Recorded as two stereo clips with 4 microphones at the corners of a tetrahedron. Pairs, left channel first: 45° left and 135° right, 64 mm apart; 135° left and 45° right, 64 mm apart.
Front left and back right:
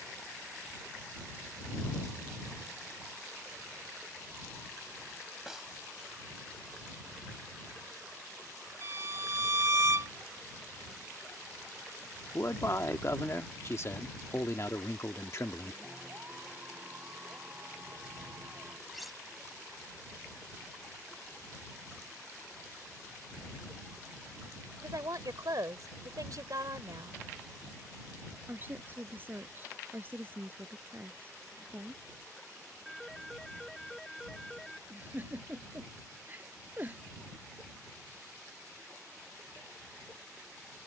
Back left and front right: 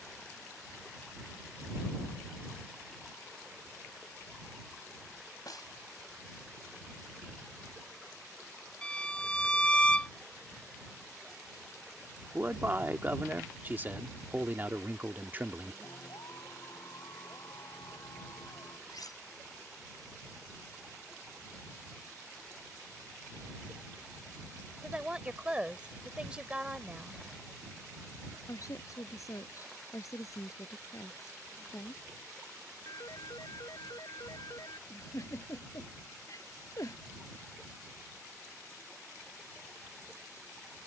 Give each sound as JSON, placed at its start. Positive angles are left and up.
{"t": 5.5, "sound": "a snare drum", "azimuth_deg": 140}
{"t": 8.8, "sound": "a violin", "azimuth_deg": -160}
{"t": 12.3, "sound": "a man speaking", "azimuth_deg": 10}
{"t": 15.8, "sound": "a clap", "azimuth_deg": 160}
{"t": 18.9, "sound": "cutlery clinking", "azimuth_deg": 135}
{"t": 24.8, "sound": "a woman speaking", "azimuth_deg": -120}
{"t": 28.5, "sound": "a woman speaking", "azimuth_deg": 170}
{"t": 32.9, "sound": "a phone ringing", "azimuth_deg": 130}
{"t": 34.9, "sound": "a giggle", "azimuth_deg": 165}